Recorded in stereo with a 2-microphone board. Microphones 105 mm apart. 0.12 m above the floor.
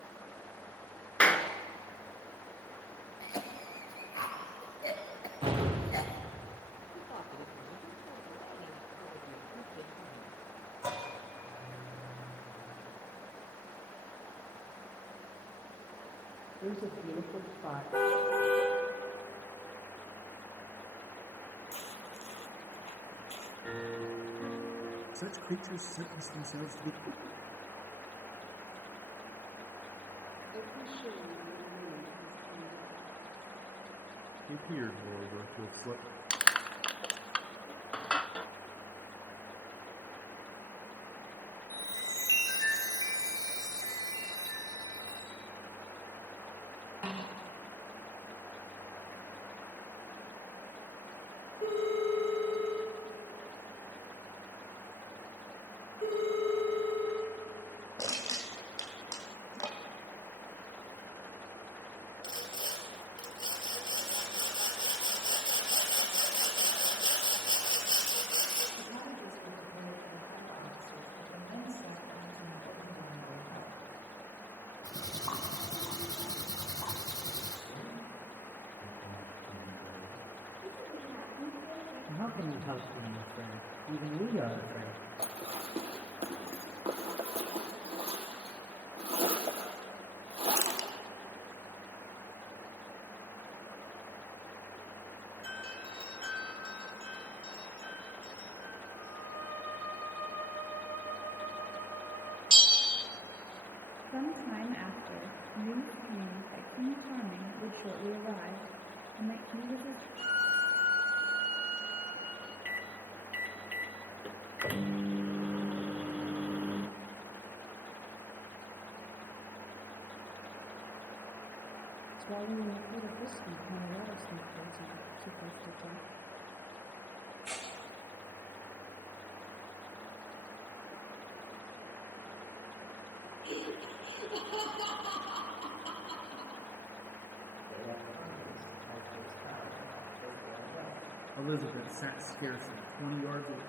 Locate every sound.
1.2 s a clap: 15° left (ahead or behind), 1.1 m
3.2 s a cough: 35° left (ahead or behind), 2.5 m
5.4 s an explosion: 50° right (ahead or behind), 3 m
6.9 s a man speaking: 60° left (ahead or behind), 2.5 m
10.8 s a bell: 25° right (ahead or behind), 5 m
16.6 s a woman speaking: 15° left (ahead or behind), 4 m
17.9 s a car horn: 20° left (ahead or behind), 6 m
21.7 s footsteps: 80° left, 4 m; by 23.5 s 75° left (ahead or behind), 3 m
23.6 s a piano: 5° left (ahead or behind), 1.9 m
25.1 s a man speaking: 30° right (ahead or behind), 1.3 m
27.0 s a cat meowing: 30° right (ahead or behind), 3 m
30.5 s a woman speaking: 55° right (ahead or behind), 4 m
34.5 s a man speaking: 20° right (ahead or behind), 1.4 m
36.3 s crushing: 10° left (ahead or behind), 0.6 m
41.7 s a chime: 40° left (ahead or behind), 3.5 m
47.0 s a snare drum: 15° right (ahead or behind), 8 m
51.6 s a phone ringing: 65° left (ahead or behind), 8.5 m
58.0 s crushing: 35° left (ahead or behind), 2.0 m
62.2 s sawing: 50° left (ahead or behind), 3 m
68.8 s a woman speaking: 70° left (ahead or behind), 8 m
74.8 s cutlery clinking: 40° left (ahead or behind), 2 m
77.7 s a man speaking: 65° left (ahead or behind), 7.5 m
80.6 s a woman speaking: centre (ahead or behind), 6.5 m
82.1 s a man speaking: 25° right (ahead or behind), 2.5 m
85.2 s dishes clattering: 70° right (ahead or behind), 3 m
90.6 s crushing: 30° left (ahead or behind), 0.7 m
95.4 s a doorbell: 60° right (ahead or behind), 4 m
98.9 s a violin: 30° left (ahead or behind), 6 m
102.5 s a bell: 55° right (ahead or behind), 1.0 m
104.1 s a woman speaking: 15° right (ahead or behind), 2 m
110.2 s a violin: 85° right, 3 m
112.7 s a microwave: 15° right (ahead or behind), 0.9 m
122.2 s a woman speaking: 50° left (ahead or behind), 2 m
127.5 s tearing paper: centre (ahead or behind), 7 m
133.4 s laughter: 55° left (ahead or behind), 2.5 m
137.7 s a man speaking: 55° left (ahead or behind), 9.5 m
141.4 s a man speaking: 30° left (ahead or behind), 1.6 m